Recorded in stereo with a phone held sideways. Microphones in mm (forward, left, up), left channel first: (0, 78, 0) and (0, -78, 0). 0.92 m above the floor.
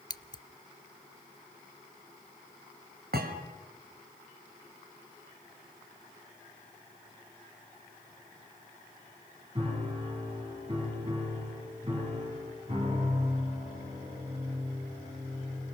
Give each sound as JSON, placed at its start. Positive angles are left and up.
{"t": 0.1, "sound": "scissors", "side_deg": 25, "distance_m": 0.6}
{"t": 3.1, "sound": "a thud", "side_deg": -80, "distance_m": 3.0}
{"t": 9.6, "sound": "a piano", "side_deg": -40, "distance_m": 7.5}